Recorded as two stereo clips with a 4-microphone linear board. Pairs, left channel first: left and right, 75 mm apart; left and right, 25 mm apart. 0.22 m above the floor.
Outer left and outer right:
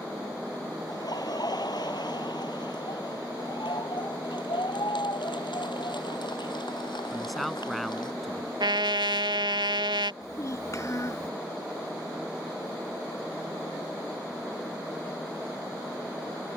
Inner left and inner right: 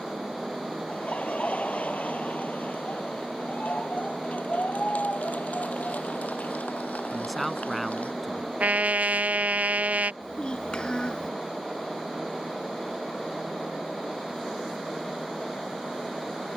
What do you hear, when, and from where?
0.9 s laughter: 60° left (ahead or behind); by 8.1 s 75° left (ahead or behind)
7.1 s a man speaking: centre (ahead or behind)
8.6 s a trumpet: 85° right
10.2 s a child speaking: 40° left (ahead or behind)